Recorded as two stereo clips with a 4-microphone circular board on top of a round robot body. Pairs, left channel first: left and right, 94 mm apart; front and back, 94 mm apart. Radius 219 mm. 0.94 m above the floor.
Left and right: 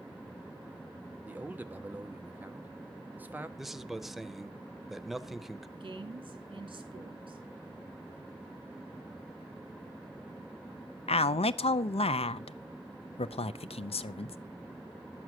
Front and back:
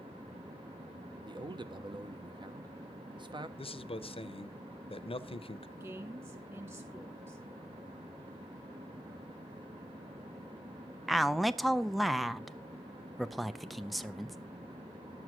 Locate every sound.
1.3 s a man speaking: 160° right, 1.2 m
3.6 s a man speaking: 5° right, 0.8 m
5.8 s a woman speaking: 120° right, 2.5 m
11.1 s a man speaking: 90° left, 0.6 m